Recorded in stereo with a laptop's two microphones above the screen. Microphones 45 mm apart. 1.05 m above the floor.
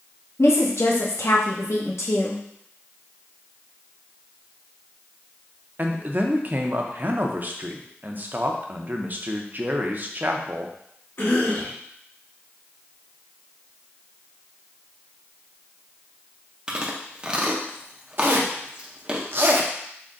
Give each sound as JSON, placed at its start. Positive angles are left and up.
{"t": 0.4, "sound": "a woman speaking", "side_deg": 75, "distance_m": 0.9}
{"t": 5.8, "sound": "a man speaking", "side_deg": -40, "distance_m": 0.6}
{"t": 11.2, "sound": "a cough", "side_deg": 60, "distance_m": 2.0}
{"t": 16.7, "sound": "chewing", "side_deg": -20, "distance_m": 0.5}
{"t": 18.2, "sound": "a zipper", "side_deg": -50, "distance_m": 0.6}